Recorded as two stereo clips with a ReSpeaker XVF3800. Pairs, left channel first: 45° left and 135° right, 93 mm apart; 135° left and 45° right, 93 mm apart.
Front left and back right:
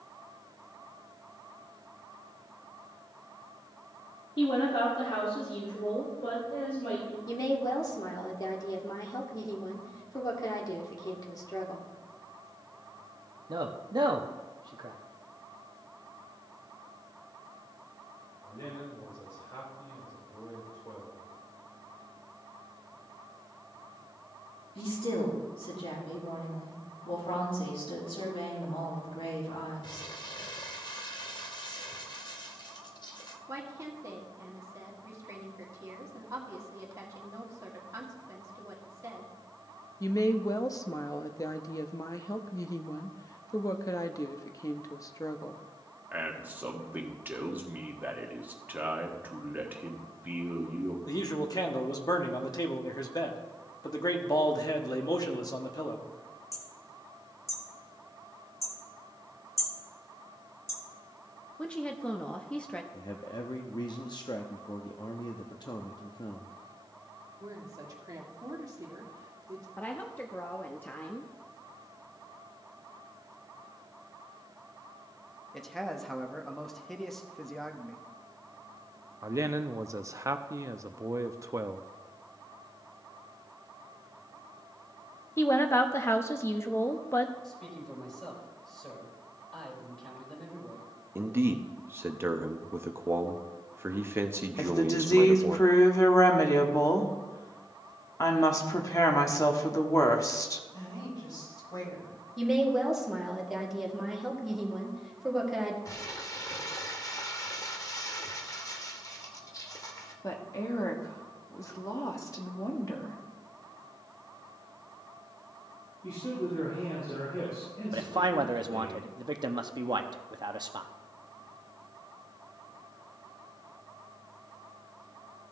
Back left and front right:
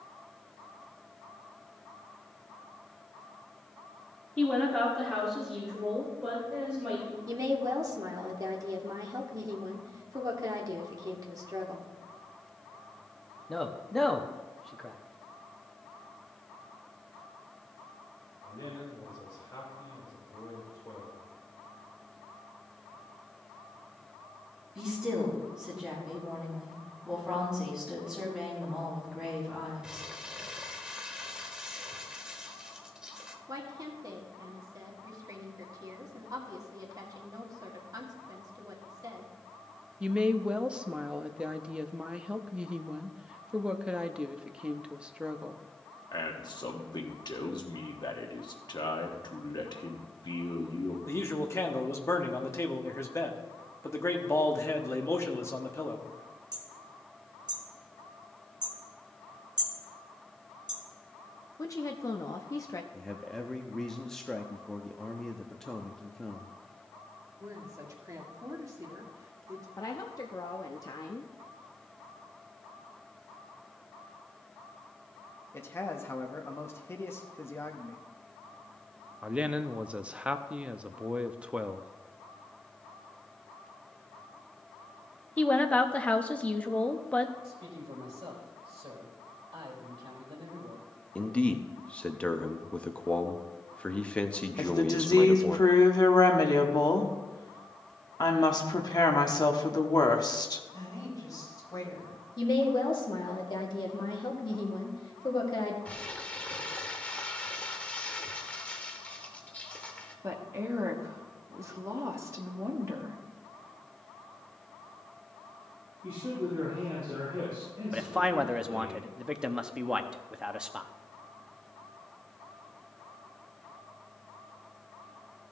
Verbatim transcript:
He went about the house as usual, but as might You may well smile at the idea of my helping anyone, for what could I do if it came to a struggle? No, no, she cried. Leonard was as happy as a boy of twelve. Be still, said Jackie warningly, while Phronsie stood surveying them all with grave eyes. Why can't they? Anna said, restraining her tears and obviously attaching no sort of consequence to what he said. You may well smile at the idea of my helping anyone, for what could I do if it came to a struggle? And something tells me that it is time to let him feel you. The usual candle was burning on the table near his bed, but the great bald head lay motionless on the pillow. When she had flown off, he struck. I have every reason to strike before the Army of the Potomac can come. We're in such cramped quarters here. Did... But I hope to grow in time. It has, however, a most hideous physiognomy. Olenin was as happy as a boy of twelve. He went about the house as usual, but... Speaking for myself, sir, I've encountered them everywhere. Indeed, said Durham with a qualm, for he fancied Julius might have... If the disease prove irremediable, I must prepare myself for the worst. That ain't just square. You may well smile at the idea of my helping anyone, for what could I... But Eric was lost in wonder. You stood with your hands at her hips. But if fine weather is wanted, the victim must be white, without a spot.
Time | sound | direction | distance
4.4 | a woman speaking | 60° left | 1.3 m
7.3 | a woman speaking | straight ahead | 1.6 m
13.5 | a man speaking | 140° right | 0.7 m
18.4 | a man speaking | 85° left | 3 m
24.8 | a woman speaking | 35° left | 5 m
29.8 | crumpling | 35° left | 1.1 m
33.5 | a woman speaking | 85° right | 1.7 m
40.0 | a woman speaking | 25° left | 0.6 m
46.1 | a man speaking | 160° left | 1.3 m
51.1 | a man speaking | 80° left | 1.1 m
56.5 | hammering | 10° right | 1.5 m
61.6 | a woman speaking | 115° left | 0.6 m
62.9 | a man speaking | 50° left | 0.7 m
67.4 | a woman speaking | 90° right | 1.7 m
69.8 | a woman speaking | 105° left | 0.6 m
75.5 | a man speaking | 125° left | 0.8 m
79.2 | a man speaking | 110° right | 0.5 m
85.4 | a woman speaking | 70° left | 0.7 m
87.4 | a man speaking | 40° right | 3 m
91.2 | a man speaking | 160° right | 0.7 m
94.6 | a woman speaking | 95° left | 1.2 m
100.7 | a woman speaking | 85° left | 3.5 m
102.4 | a woman speaking | 140° left | 1.7 m
105.8 | crumpling | 65° left | 1.0 m
110.2 | a woman speaking | 5° left | 1.3 m
116.0 | a man speaking | 20° left | 5 m
117.9 | a man speaking | 125° right | 0.6 m